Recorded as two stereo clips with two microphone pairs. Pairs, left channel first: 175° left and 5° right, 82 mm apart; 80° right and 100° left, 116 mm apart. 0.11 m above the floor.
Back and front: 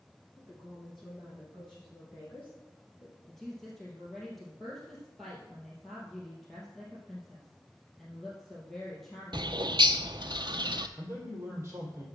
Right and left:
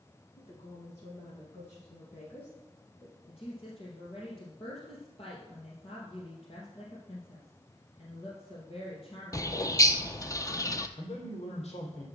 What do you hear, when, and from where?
0.4 s a woman speaking: 95° right, 5.5 m; by 3.2 s 125° right, 4.5 m
3.3 s a woman speaking: 100° right, 2.5 m
9.3 s a bird: 20° right, 0.6 m
11.0 s a man speaking: 60° right, 3.5 m